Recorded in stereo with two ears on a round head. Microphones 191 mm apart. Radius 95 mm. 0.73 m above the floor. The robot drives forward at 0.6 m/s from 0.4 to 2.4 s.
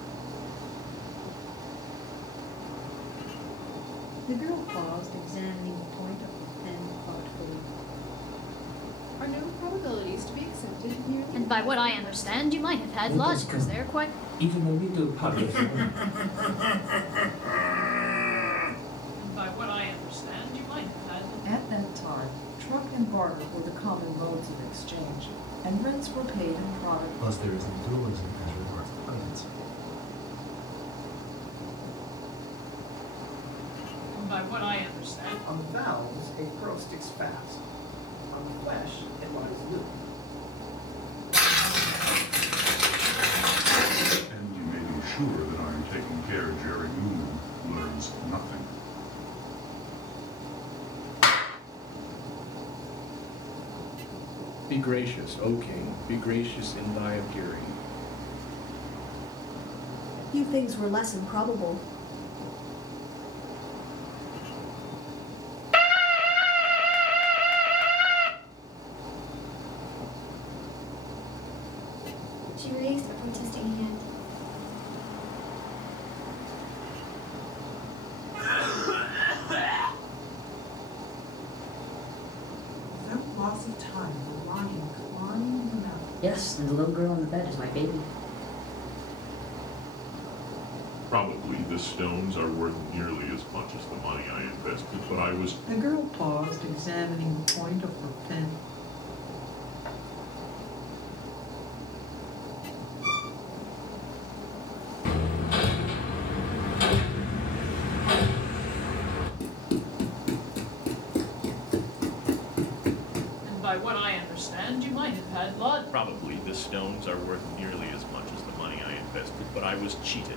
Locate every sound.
4.3 s a woman speaking: 35° left (ahead or behind), 0.6 m
9.2 s a woman speaking: 20° left (ahead or behind), 0.7 m
11.3 s a woman speaking: 5° left (ahead or behind), 0.5 m
13.1 s a man speaking: 25° left (ahead or behind), 1.5 m
15.3 s laughter: 60° left (ahead or behind), 1.6 m
19.2 s a woman speaking: 30° right (ahead or behind), 2.5 m
21.4 s a woman speaking: 55° right (ahead or behind), 0.9 m
27.2 s a man speaking: 15° right (ahead or behind), 2.5 m
34.1 s a woman speaking: 40° right (ahead or behind), 1.8 m
35.4 s a man speaking: 50° right (ahead or behind), 2.5 m
41.3 s tearing paper: 5° right (ahead or behind), 1.3 m
44.3 s a man speaking: 10° left (ahead or behind), 1.7 m
51.2 s a clap: 65° left (ahead or behind), 1.2 m
54.7 s a man speaking: 50° left (ahead or behind), 0.9 m
60.3 s a woman speaking: 15° left (ahead or behind), 0.7 m
65.7 s a scream: 5° right (ahead or behind), 0.9 m
72.6 s a woman speaking: 30° right (ahead or behind), 2.5 m
78.4 s a cough: 15° right (ahead or behind), 2 m
82.9 s a woman speaking: 50° left (ahead or behind), 1.6 m
86.2 s a man speaking: 5° left (ahead or behind), 0.9 m
91.1 s a man speaking: 25° right (ahead or behind), 1.2 m
95.7 s a woman speaking: 10° right (ahead or behind), 1.6 m
97.5 s a clink: 20° left (ahead or behind), 1.5 m
103.0 s a violin: 20° right (ahead or behind), 2 m
105.0 s hammering: 40° left (ahead or behind), 0.8 m
109.4 s running footsteps: 50° left (ahead or behind), 1.2 m; by 113.3 s 5° left (ahead or behind), 1.8 m
113.5 s a woman speaking: 25° right (ahead or behind), 2 m
115.9 s a man speaking: 45° left (ahead or behind), 0.6 m